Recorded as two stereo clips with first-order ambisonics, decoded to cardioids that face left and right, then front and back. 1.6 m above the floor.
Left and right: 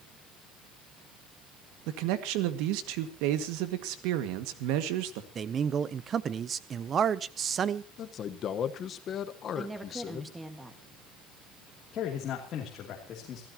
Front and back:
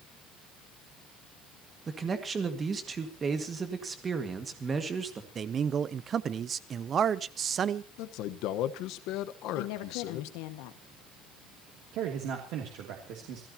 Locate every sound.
1.9 s a man speaking: 110° right, 1.9 m
5.3 s a man speaking: 135° right, 0.6 m
8.0 s a man speaking: 35° left, 1.2 m
9.6 s a woman speaking: 5° right, 1.8 m
11.9 s a man speaking: 145° left, 3 m